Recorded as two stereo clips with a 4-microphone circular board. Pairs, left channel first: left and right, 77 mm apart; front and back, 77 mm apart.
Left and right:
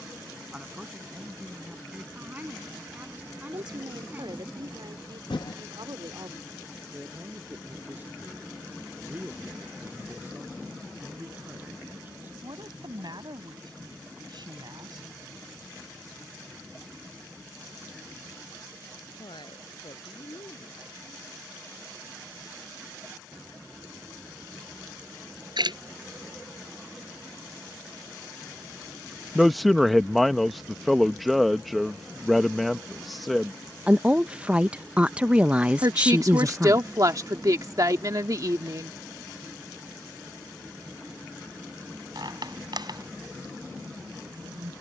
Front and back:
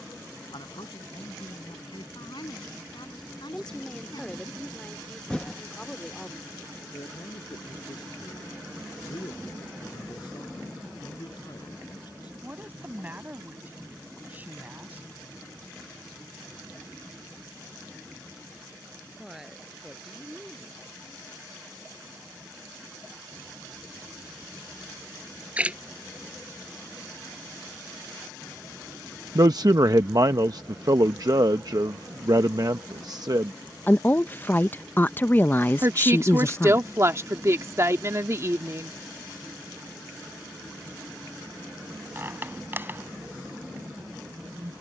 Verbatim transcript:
On approaching anything in that case, Aneh, and silence remained heard as he glanced eastward and probably outward. Their manuscript pages turned. Three of them were solemn and retiring pages. "What is the matter with you?" she asked. "Why, what do you mean?" No sooner had Minos, the fellow judge of Rhadamanthus, said, "An old fright ought to realize her cheeks were still flushed with the excitement of the evening.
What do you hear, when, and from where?
0.5 s a man speaking: 10° right
2.1 s a woman speaking: 20° right
3.5 s a woman speaking: 80° right
5.3 s typing on a keyboard: 80° left
6.9 s a man speaking: 25° right
12.4 s a woman speaking: 110° right
19.2 s a woman speaking: 95° left
25.6 s a splash: 105° right
29.4 s a man speaking: straight behind
33.9 s a woman speaking: 30° right
35.8 s a woman speaking: 130° right
42.1 s a squeak: 115° right